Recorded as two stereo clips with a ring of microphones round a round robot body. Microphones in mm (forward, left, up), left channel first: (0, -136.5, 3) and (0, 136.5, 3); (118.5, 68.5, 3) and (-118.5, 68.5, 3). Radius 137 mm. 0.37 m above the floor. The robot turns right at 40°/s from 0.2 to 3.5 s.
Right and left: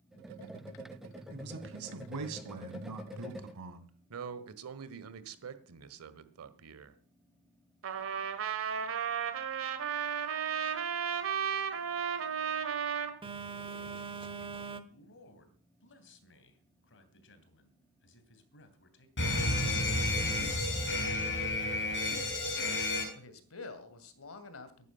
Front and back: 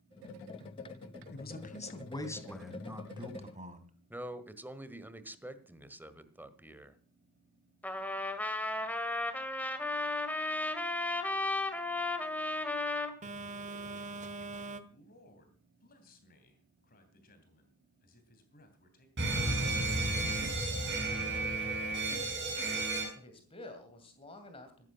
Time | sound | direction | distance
1.3 | a man speaking | 35° left | 2.5 m
4.1 | a man speaking | 100° left | 1.5 m
7.8 | a trumpet | 80° left | 1.9 m
13.2 | a phone buzzing | 145° left | 1.2 m
14.9 | a man speaking | 50° right | 3 m
19.2 | a fire alarm | 135° right | 5.5 m
23.1 | a man speaking | 65° right | 2.5 m